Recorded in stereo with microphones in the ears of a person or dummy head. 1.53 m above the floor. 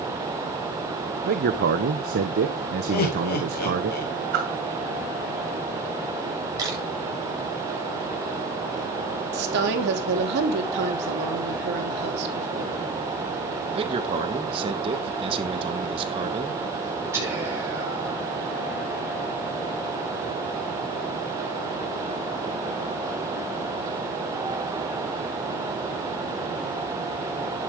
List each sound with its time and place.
1.2 s a man speaking: 55° right (ahead or behind), 1.0 m
2.9 s laughter: 45° left (ahead or behind), 2.5 m
4.3 s a whoosh: 60° right (ahead or behind), 2 m
6.6 s a camera shutter: 15° right (ahead or behind), 8.5 m
9.3 s a woman speaking: 60° right (ahead or behind), 3 m
13.7 s a man speaking: 25° right (ahead or behind), 2.0 m
17.1 s whispering: 10° right (ahead or behind), 6.5 m